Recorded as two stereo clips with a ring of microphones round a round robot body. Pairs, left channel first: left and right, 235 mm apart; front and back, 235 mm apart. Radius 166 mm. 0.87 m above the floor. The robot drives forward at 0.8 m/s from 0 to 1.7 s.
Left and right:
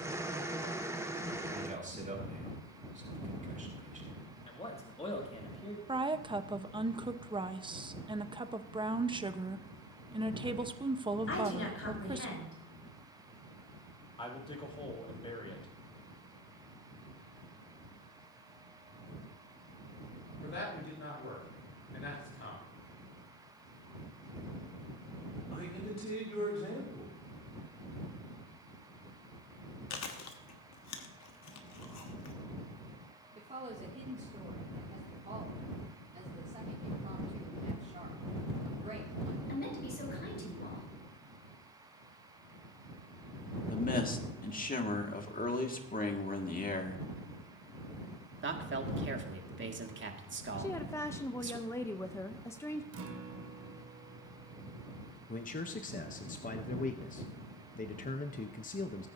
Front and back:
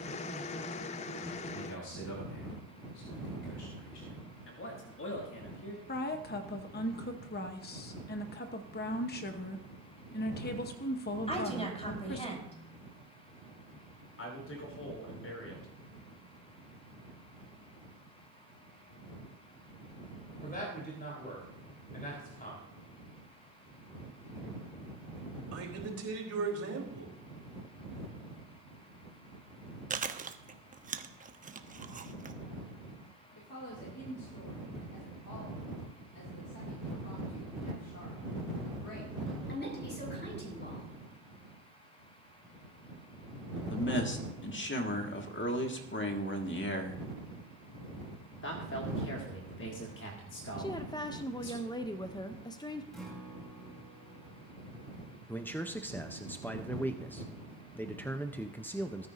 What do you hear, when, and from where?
1.5 s a man speaking: 30° right, 4.5 m
4.5 s a man speaking: 25° left, 2.0 m
5.9 s a woman speaking: 30° right, 0.9 m
11.3 s a woman speaking: 65° left, 5 m
14.2 s a man speaking: 25° left, 5 m
20.4 s a man speaking: 50° left, 4 m
25.5 s a man speaking: 165° left, 3.5 m
29.9 s chewing: 120° left, 1.1 m
33.4 s a woman speaking: 30° right, 2.5 m
39.5 s a woman speaking: 40° left, 7 m
43.7 s a man speaking: 35° left, 1.9 m
48.4 s a man speaking: 55° right, 2.0 m
50.6 s a woman speaking: 35° left, 0.7 m
52.9 s a guitar: 90° right, 1.2 m
55.3 s a man speaking: 75° left, 0.7 m